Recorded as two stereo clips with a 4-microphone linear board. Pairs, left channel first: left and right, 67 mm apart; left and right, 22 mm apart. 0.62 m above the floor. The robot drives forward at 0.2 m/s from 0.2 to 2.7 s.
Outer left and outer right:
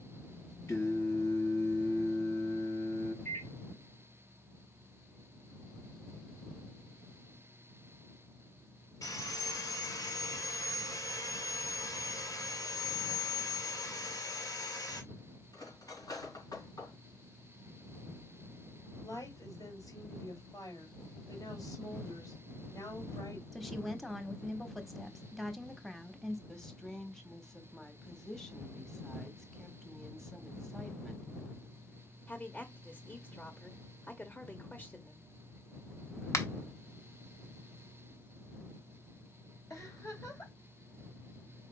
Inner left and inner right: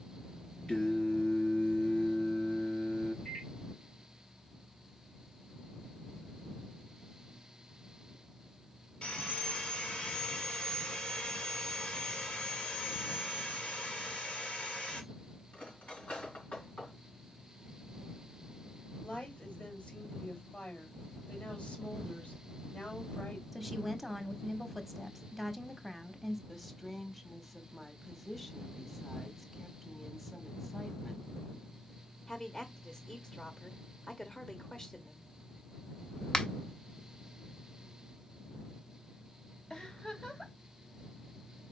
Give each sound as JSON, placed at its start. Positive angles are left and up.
{"t": 0.7, "sound": "singing", "side_deg": 45, "distance_m": 3.5}
{"t": 3.2, "sound": "a microwave", "side_deg": 30, "distance_m": 3.5}
{"t": 9.0, "sound": "sawing", "side_deg": 60, "distance_m": 2.0}
{"t": 15.5, "sound": "cutlery clinking", "side_deg": 70, "distance_m": 3.5}
{"t": 19.0, "sound": "a woman speaking", "side_deg": 60, "distance_m": 2.5}
{"t": 23.5, "sound": "a woman speaking", "side_deg": 0, "distance_m": 0.9}
{"t": 26.5, "sound": "a woman speaking", "side_deg": 5, "distance_m": 1.0}
{"t": 32.3, "sound": "a woman speaking", "side_deg": 30, "distance_m": 0.8}
{"t": 36.3, "sound": "a finger snap", "side_deg": 45, "distance_m": 0.9}
{"t": 39.7, "sound": "a giggle", "side_deg": 50, "distance_m": 2.0}